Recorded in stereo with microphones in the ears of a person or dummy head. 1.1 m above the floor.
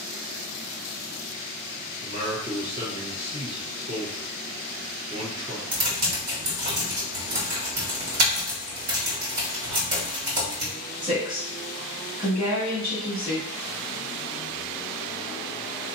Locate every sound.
2.0 s a man speaking: 70° right (ahead or behind), 1.7 m
5.7 s typing on a keyboard: 60° right (ahead or behind), 1.9 m
11.0 s a woman speaking: 35° right (ahead or behind), 1.4 m